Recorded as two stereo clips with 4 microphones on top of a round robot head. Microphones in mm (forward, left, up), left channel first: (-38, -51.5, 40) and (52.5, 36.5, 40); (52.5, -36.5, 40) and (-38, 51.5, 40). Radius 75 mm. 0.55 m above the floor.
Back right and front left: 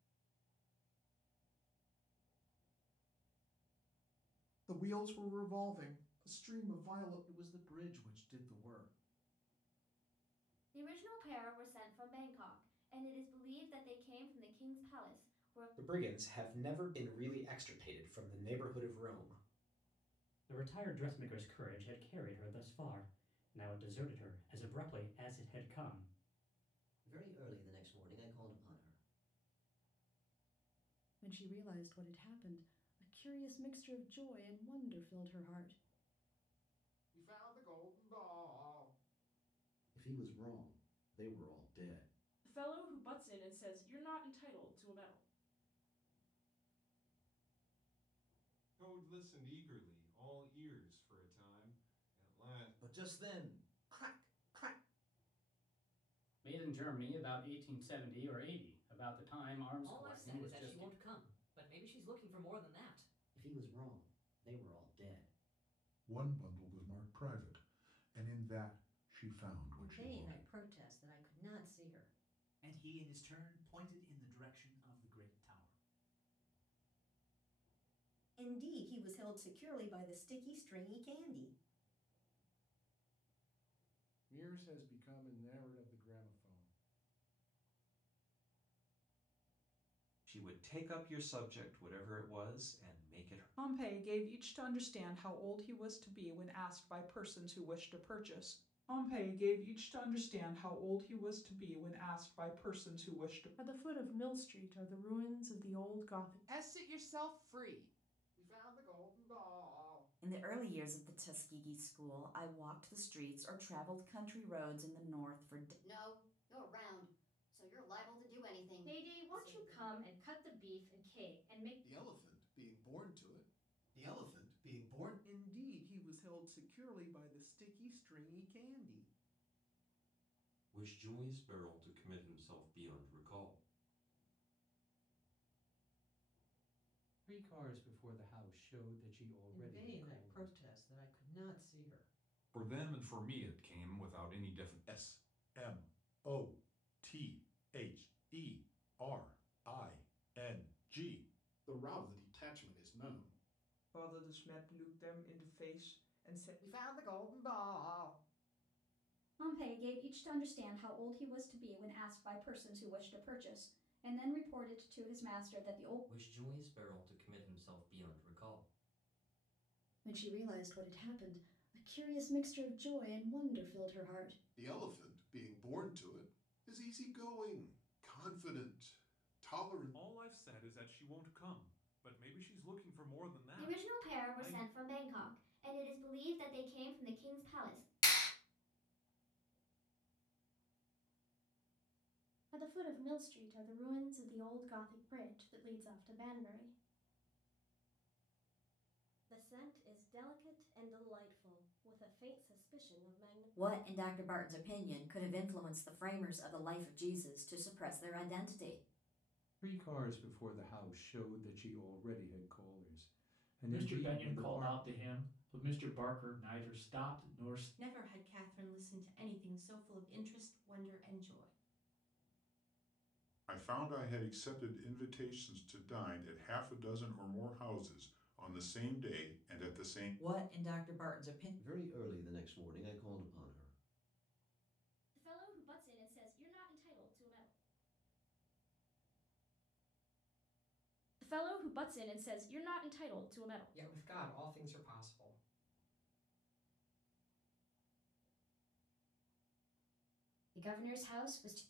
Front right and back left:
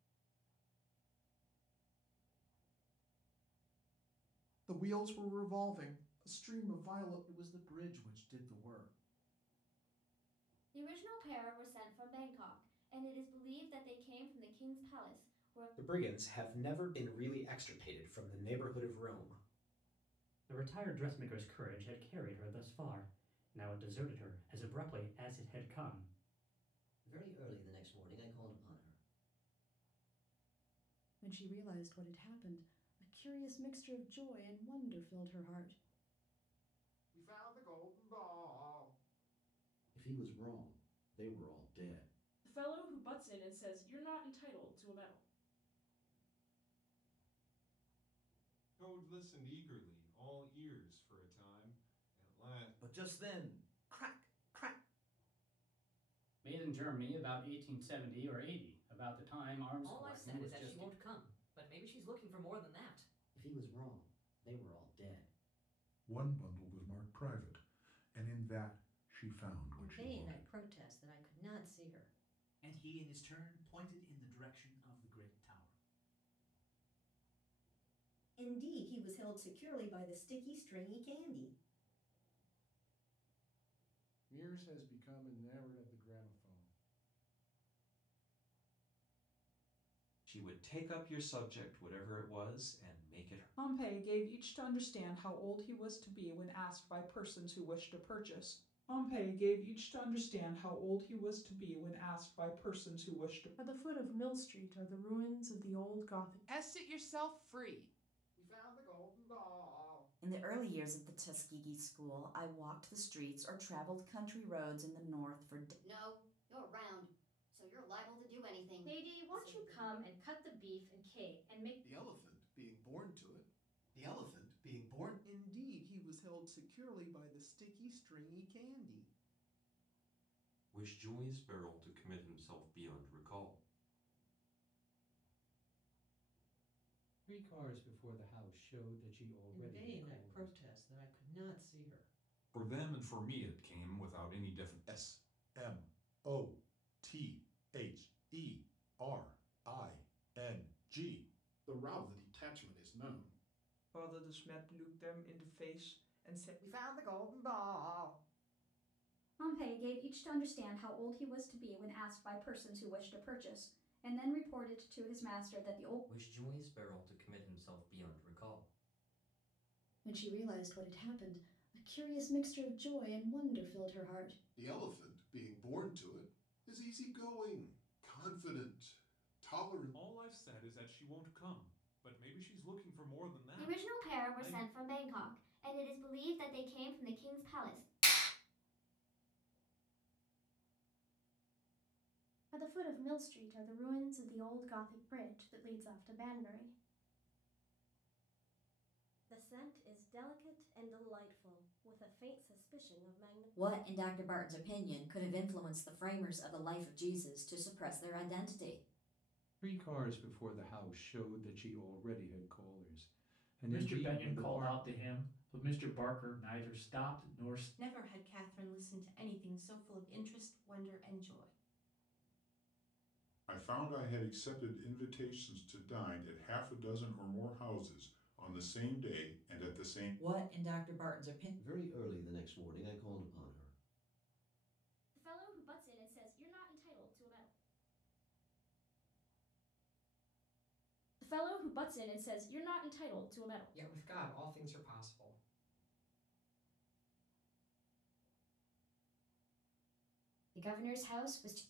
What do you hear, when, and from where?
4.7 s a woman speaking: 150° right, 0.7 m; by 7.2 s 45° left, 1.2 m
7.3 s a man speaking: 120° left, 0.8 m
10.7 s a woman speaking: 120° left, 1.3 m
15.8 s a man speaking: 5° right, 1.6 m
20.5 s a man speaking: 150° right, 1.0 m
27.1 s a man speaking: straight ahead, 1.9 m
31.2 s a woman speaking: 85° right, 0.6 m
37.1 s a man speaking: 100° right, 1.8 m
40.0 s a man speaking: 80° right, 1.1 m
42.5 s a woman speaking: 60° right, 1.2 m
48.8 s a man speaking: 5° left, 1.9 m
52.8 s a man speaking: 70° left, 0.8 m
56.4 s a man speaking: straight behind, 1.4 m
59.8 s a man speaking: 75° left, 1.3 m
63.4 s a man speaking: 5° left, 1.3 m
66.1 s a man speaking: 20° left, 0.8 m
69.8 s a woman speaking: 55° left, 1.1 m
72.6 s a man speaking: 15° right, 1.9 m
78.4 s a woman speaking: 45° right, 1.3 m
84.3 s a man speaking: 80° right, 0.9 m
90.3 s a man speaking: 20° right, 0.8 m
93.6 s a woman speaking: 40° right, 0.7 m
98.9 s a woman speaking: 40° right, 1.4 m
103.6 s a woman speaking: 85° right, 0.6 m
106.5 s a woman speaking: 55° left, 0.6 m
108.4 s a man speaking: 15° right, 1.4 m
110.2 s a woman speaking: 105° left, 0.7 m
115.8 s a woman speaking: 170° left, 1.4 m
118.8 s a woman speaking: 85° left, 1.3 m
121.8 s a man speaking: 115° right, 0.8 m
124.0 s a man speaking: 55° left, 2 m
125.2 s a woman speaking: 110° left, 0.7 m
130.7 s a man speaking: 60° left, 2 m
137.3 s a man speaking: 45° right, 1.3 m
139.5 s a woman speaking: 165° left, 1.6 m
142.5 s a man speaking: 20° right, 1.0 m
144.9 s a man speaking: 160° left, 0.7 m
151.7 s a man speaking: 170° left, 1.2 m
153.9 s a woman speaking: 140° right, 1.0 m
156.6 s a man speaking: 170° right, 0.8 m
159.4 s a woman speaking: 40° left, 1.4 m
166.1 s a man speaking: 15° left, 1.7 m
170.1 s a woman speaking: 5° right, 1.2 m
174.6 s a man speaking: 55° right, 1.1 m
179.9 s a man speaking: 75° right, 0.8 m
183.6 s a woman speaking: 60° left, 2 m
188.0 s a clap: 90° right, 1.2 m
192.5 s a woman speaking: 80° left, 1.0 m
199.3 s a woman speaking: 80° left, 0.7 m
203.6 s a woman speaking: 70° right, 1.0 m
209.6 s a man speaking: 115° right, 0.8 m
213.7 s a man speaking: straight ahead, 1.2 m
217.8 s a woman speaking: 35° left, 1.7 m
223.5 s a man speaking: 45° right, 1.0 m
230.2 s a woman speaking: 140° left, 1.1 m
231.6 s a man speaking: 30° right, 0.8 m
235.2 s a woman speaking: 60° left, 2.0 m
241.2 s a woman speaking: 35° right, 0.6 m
243.7 s a man speaking: 80° right, 1.4 m
250.6 s a woman speaking: 85° left, 1.5 m